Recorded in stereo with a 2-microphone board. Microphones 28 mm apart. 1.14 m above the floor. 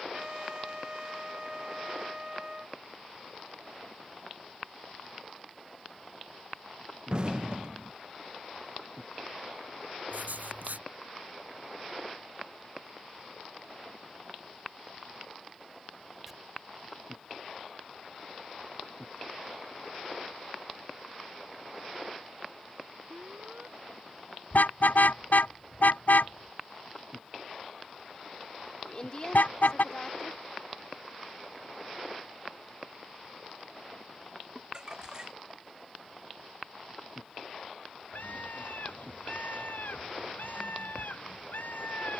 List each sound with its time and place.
0.1 s a trumpet: 30° right (ahead or behind)
7.1 s an explosion: 35° right (ahead or behind)
10.1 s writing: 70° right (ahead or behind)
16.3 s chopping: 15° right (ahead or behind)
23.1 s an alarm: 80° right
24.5 s a car horn: 75° left (ahead or behind)
28.8 s a woman speaking: 25° left (ahead or behind)
34.5 s crumpling: 25° right (ahead or behind)
38.1 s a scream: 85° left